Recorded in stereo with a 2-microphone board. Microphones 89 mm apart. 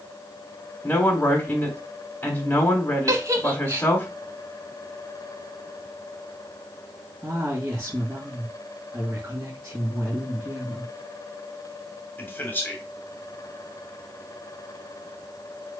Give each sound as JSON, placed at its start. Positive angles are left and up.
{"t": 0.8, "sound": "a woman speaking", "side_deg": 20, "distance_m": 0.9}
{"t": 3.1, "sound": "a giggle", "side_deg": -35, "distance_m": 0.6}
{"t": 7.2, "sound": "a woman speaking", "side_deg": -45, "distance_m": 2.0}
{"t": 12.2, "sound": "a man speaking", "side_deg": 20, "distance_m": 1.0}